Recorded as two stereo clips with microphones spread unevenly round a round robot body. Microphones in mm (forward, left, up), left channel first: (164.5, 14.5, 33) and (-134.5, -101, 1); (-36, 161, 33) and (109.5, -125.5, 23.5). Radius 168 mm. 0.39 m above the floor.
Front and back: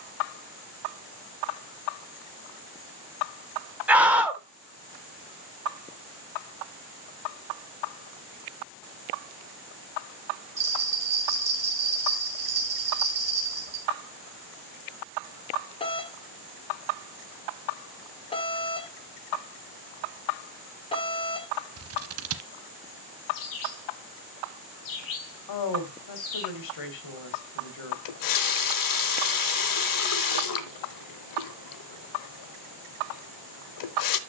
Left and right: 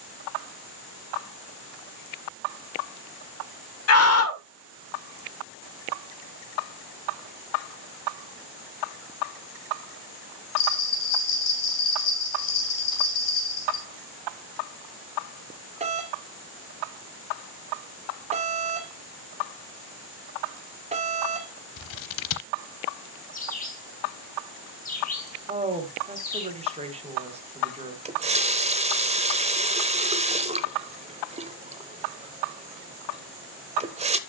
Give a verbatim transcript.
Oh, that's the registration list for the drink.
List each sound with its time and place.
3.9 s a scream: 125° left, 1.4 m
10.6 s a bell: 135° left, 2.5 m
15.8 s a doorbell: 45° right, 1.2 m
21.8 s scissors: 150° left, 0.8 m
23.3 s a bird: 50° left, 3.5 m
25.5 s a woman speaking: 5° left, 2.5 m
28.1 s a running tap: 5° left, 0.9 m